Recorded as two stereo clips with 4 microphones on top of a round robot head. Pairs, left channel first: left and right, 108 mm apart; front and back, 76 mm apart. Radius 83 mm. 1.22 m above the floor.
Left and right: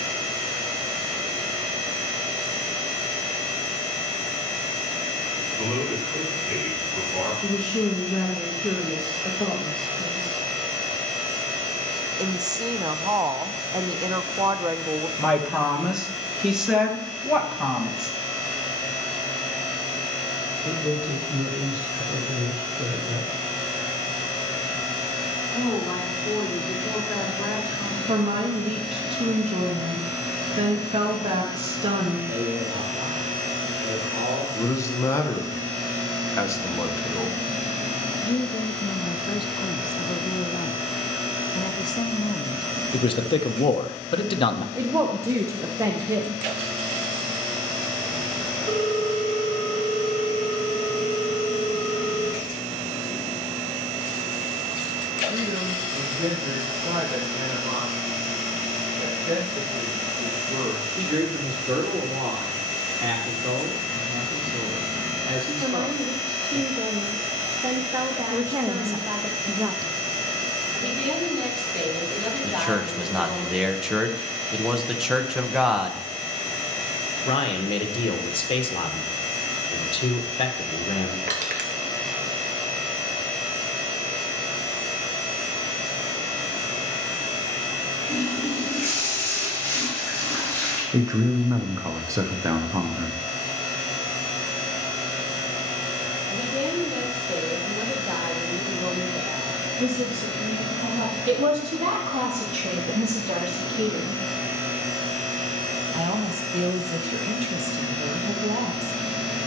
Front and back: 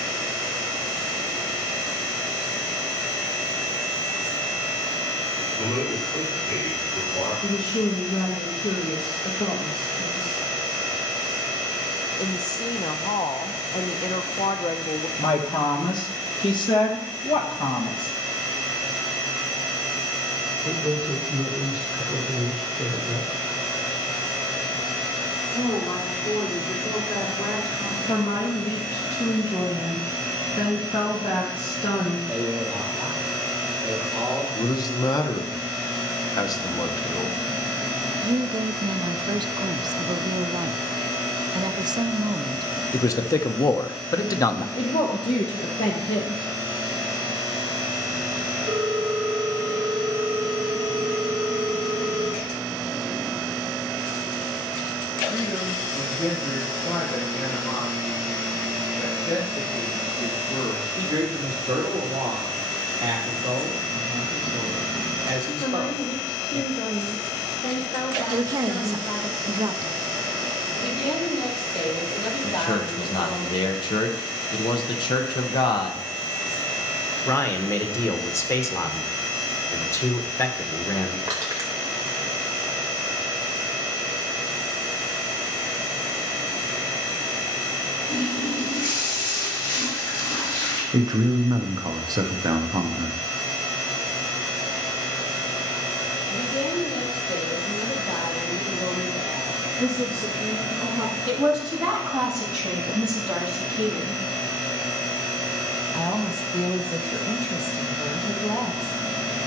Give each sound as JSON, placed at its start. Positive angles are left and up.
{"t": 5.6, "sound": "a man speaking", "azimuth_deg": 5, "distance_m": 5.0}
{"t": 7.4, "sound": "a woman speaking", "azimuth_deg": 15, "distance_m": 1.3}
{"t": 12.2, "sound": "a woman speaking", "azimuth_deg": -35, "distance_m": 0.6}
{"t": 15.2, "sound": "a woman speaking", "azimuth_deg": -5, "distance_m": 1.7}
{"t": 20.6, "sound": "a man speaking", "azimuth_deg": -100, "distance_m": 4.5}
{"t": 25.5, "sound": "a woman speaking", "azimuth_deg": 15, "distance_m": 4.0}
{"t": 28.1, "sound": "a woman speaking", "azimuth_deg": -55, "distance_m": 1.3}
{"t": 32.3, "sound": "a man speaking", "azimuth_deg": -95, "distance_m": 2.5}
{"t": 34.5, "sound": "a man speaking", "azimuth_deg": 30, "distance_m": 1.2}
{"t": 38.2, "sound": "a woman speaking", "azimuth_deg": 150, "distance_m": 0.5}
{"t": 42.9, "sound": "a man speaking", "azimuth_deg": 45, "distance_m": 0.8}
{"t": 44.8, "sound": "a woman speaking", "azimuth_deg": -25, "distance_m": 0.8}
{"t": 48.7, "sound": "a ringtone", "azimuth_deg": -125, "distance_m": 1.6}
{"t": 55.3, "sound": "a man speaking", "azimuth_deg": -45, "distance_m": 1.9}
{"t": 61.0, "sound": "a man speaking", "azimuth_deg": -140, "distance_m": 3.0}
{"t": 65.6, "sound": "a woman speaking", "azimuth_deg": -35, "distance_m": 0.8}
{"t": 68.3, "sound": "a woman speaking", "azimuth_deg": -145, "distance_m": 0.6}
{"t": 70.7, "sound": "a woman speaking", "azimuth_deg": 5, "distance_m": 3.0}
{"t": 72.4, "sound": "a man speaking", "azimuth_deg": -5, "distance_m": 1.1}
{"t": 77.2, "sound": "a man speaking", "azimuth_deg": 55, "distance_m": 1.3}
{"t": 81.3, "sound": "crushing", "azimuth_deg": -110, "distance_m": 0.7}
{"t": 88.1, "sound": "a running tap", "azimuth_deg": 20, "distance_m": 4.5}
{"t": 90.9, "sound": "a man speaking", "azimuth_deg": -150, "distance_m": 0.7}
{"t": 96.3, "sound": "a woman speaking", "azimuth_deg": -15, "distance_m": 1.7}
{"t": 99.8, "sound": "a woman speaking", "azimuth_deg": -100, "distance_m": 3.0}
{"t": 101.3, "sound": "a woman speaking", "azimuth_deg": -95, "distance_m": 3.0}
{"t": 105.9, "sound": "a woman speaking", "azimuth_deg": -65, "distance_m": 1.1}